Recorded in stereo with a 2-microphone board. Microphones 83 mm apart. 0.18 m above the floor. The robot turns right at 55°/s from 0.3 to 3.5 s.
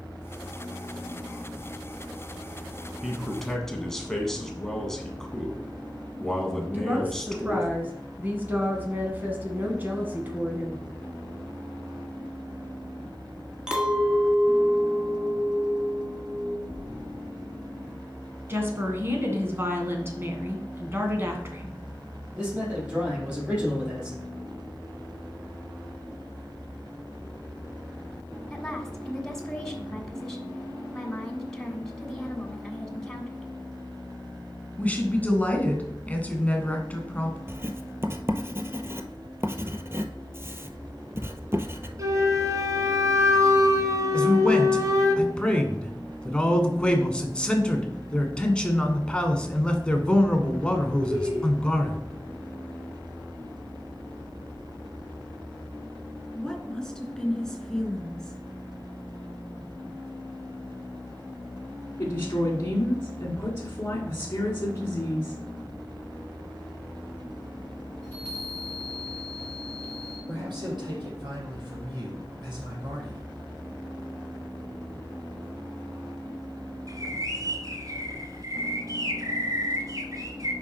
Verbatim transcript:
He protected his face as well as he could, while the nails... To Buck's surprise, these dogs manifested no jealousy toward him. Jesper handed his violin to Mary and darted after him. This method of drawing was original with Edison. At last, in the desperation of my position, my mind turned to the animal I had encountered. We should be delighted, answered Ned Rector promptly. As we went, I prayed that all the Quabos had centered their attention on the palace and left their vulnerable water hoses unguarded. What must have been his feelings? It destroyed demons and put to flight the spirits of disease. Perhaps he'll take it finally from you as my guardian.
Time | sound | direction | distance
3.0 | a man speaking | 10° right (ahead or behind) | 1.4 m
6.7 | a woman speaking | 20° right (ahead or behind) | 1.5 m
13.7 | a clink | 10° right (ahead or behind) | 1.4 m
16.7 | a splash | 15° right (ahead or behind) | 4 m
18.5 | a woman speaking | 30° right (ahead or behind) | 1.7 m
22.4 | a man speaking | 20° right (ahead or behind) | 5 m
28.5 | a woman speaking | 5° left (ahead or behind) | 1.6 m
34.8 | a woman speaking | 20° left (ahead or behind) | 1.6 m
37.5 | writing | 30° right (ahead or behind) | 0.7 m
42.0 | a flute | 45° right (ahead or behind) | 1.2 m
44.1 | a man speaking | 10° left (ahead or behind) | 1.5 m
51.0 | laughter | 25° right (ahead or behind) | 3.5 m
56.4 | a woman speaking | 5° left (ahead or behind) | 2.5 m
62.0 | a woman speaking | 30° left (ahead or behind) | 1.8 m
68.0 | a chime | 40° right (ahead or behind) | 5 m
70.3 | a man speaking | 65° right (ahead or behind) | 5 m
76.9 | a bird | 45° right (ahead or behind) | 1.2 m